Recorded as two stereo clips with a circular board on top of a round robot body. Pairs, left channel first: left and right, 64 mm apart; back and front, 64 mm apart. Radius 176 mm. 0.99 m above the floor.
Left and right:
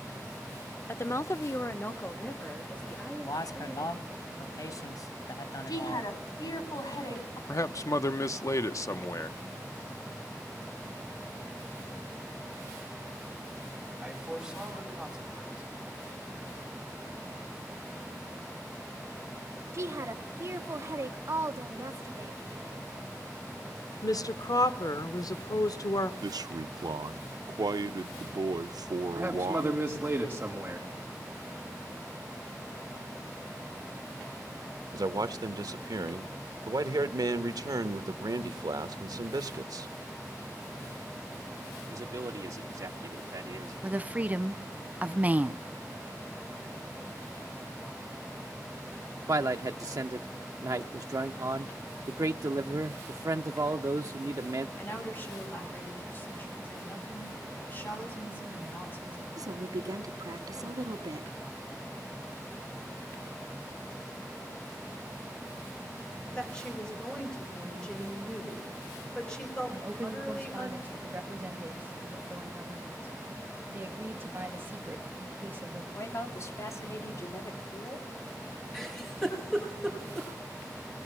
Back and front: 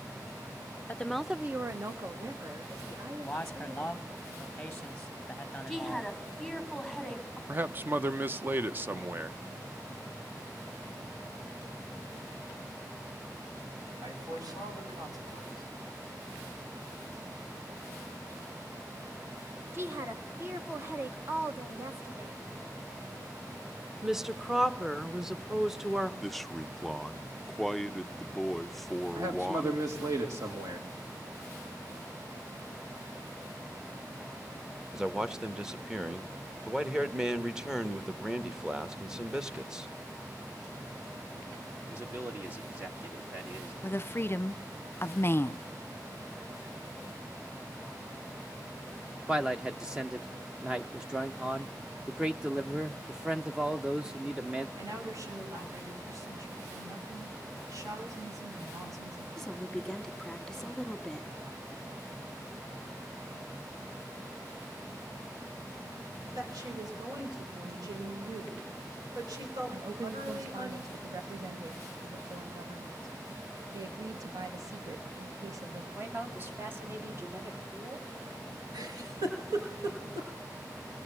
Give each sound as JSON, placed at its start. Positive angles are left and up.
{"t": 0.9, "sound": "a woman speaking", "azimuth_deg": 130, "distance_m": 0.9}
{"t": 3.2, "sound": "a man speaking", "azimuth_deg": 100, "distance_m": 1.4}
{"t": 5.7, "sound": "a woman speaking", "azimuth_deg": 85, "distance_m": 4.5}
{"t": 7.5, "sound": "a man speaking", "azimuth_deg": 60, "distance_m": 0.9}
{"t": 14.0, "sound": "a man speaking", "azimuth_deg": -5, "distance_m": 9.0}
{"t": 19.7, "sound": "a woman speaking", "azimuth_deg": -50, "distance_m": 2.5}
{"t": 24.0, "sound": "a woman speaking", "azimuth_deg": 85, "distance_m": 1.1}
{"t": 26.2, "sound": "a man speaking", "azimuth_deg": -90, "distance_m": 0.6}
{"t": 29.1, "sound": "a man speaking", "azimuth_deg": -25, "distance_m": 3.5}
{"t": 34.9, "sound": "a man speaking", "azimuth_deg": -80, "distance_m": 1.3}
{"t": 41.9, "sound": "a man speaking", "azimuth_deg": -60, "distance_m": 1.8}
{"t": 43.8, "sound": "a woman speaking", "azimuth_deg": -145, "distance_m": 0.9}
{"t": 49.3, "sound": "a man speaking", "azimuth_deg": -75, "distance_m": 0.9}
{"t": 54.8, "sound": "a woman speaking", "azimuth_deg": 35, "distance_m": 9.5}
{"t": 59.4, "sound": "a woman speaking", "azimuth_deg": -95, "distance_m": 2.5}
{"t": 66.3, "sound": "a woman speaking", "azimuth_deg": 15, "distance_m": 5.0}
{"t": 69.7, "sound": "a woman speaking", "azimuth_deg": -30, "distance_m": 1.3}
{"t": 76.0, "sound": "a woman speaking", "azimuth_deg": 55, "distance_m": 3.5}
{"t": 78.7, "sound": "a giggle", "azimuth_deg": 5, "distance_m": 6.5}